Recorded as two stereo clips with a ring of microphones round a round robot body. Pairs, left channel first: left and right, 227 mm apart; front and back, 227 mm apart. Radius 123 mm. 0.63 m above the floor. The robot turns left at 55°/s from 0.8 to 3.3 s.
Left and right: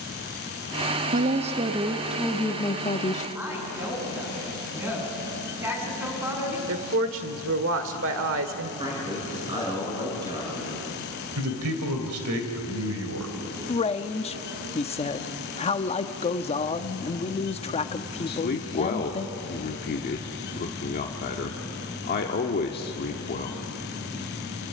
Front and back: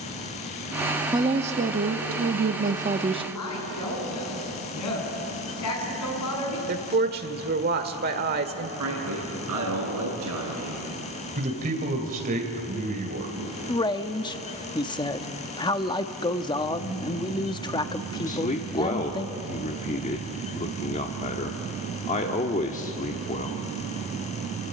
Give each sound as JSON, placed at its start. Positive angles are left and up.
{"t": 1.1, "sound": "a woman speaking", "azimuth_deg": -120, "distance_m": 1.0}
{"t": 3.3, "sound": "a woman speaking", "azimuth_deg": -10, "distance_m": 7.5}
{"t": 6.7, "sound": "a woman speaking", "azimuth_deg": -130, "distance_m": 1.6}
{"t": 8.8, "sound": "a man speaking", "azimuth_deg": -165, "distance_m": 8.5}
{"t": 11.4, "sound": "a man speaking", "azimuth_deg": -125, "distance_m": 2.5}
{"t": 13.7, "sound": "a man speaking", "azimuth_deg": 55, "distance_m": 0.9}
{"t": 18.3, "sound": "a man speaking", "azimuth_deg": 50, "distance_m": 1.4}